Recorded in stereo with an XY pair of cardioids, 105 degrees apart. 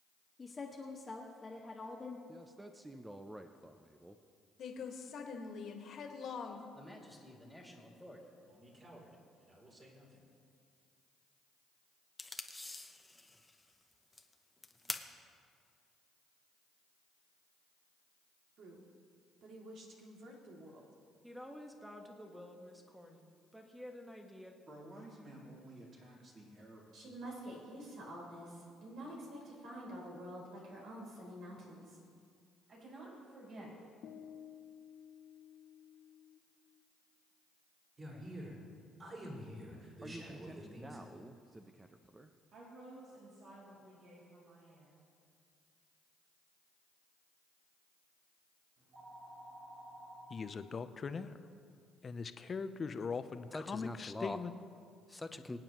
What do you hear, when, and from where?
0.4 s a woman speaking: 25° left, 1.5 m
2.3 s a man speaking: 15° right, 0.6 m
4.6 s a woman speaking: 60° left, 1.7 m
6.7 s a man speaking: 5° right, 2.5 m
8.4 s a man speaking: 35° right, 3.5 m
12.2 s tape being pulled: 10° left, 0.8 m
18.6 s a woman speaking: 65° right, 2.5 m
21.2 s a woman speaking: 5° right, 1.5 m
24.7 s a man speaking: 50° right, 4 m
26.9 s a woman speaking: 70° right, 4.5 m
32.7 s a woman speaking: 60° right, 5.5 m
34.0 s a guitar: 65° left, 1.1 m
38.0 s a man speaking: 35° right, 5.5 m
40.0 s a man speaking: 20° right, 0.6 m
42.5 s a woman speaking: 65° right, 3 m
48.8 s a phone ringing: 45° right, 5 m
50.3 s a man speaking: 35° left, 0.6 m
53.5 s a man speaking: 10° left, 0.7 m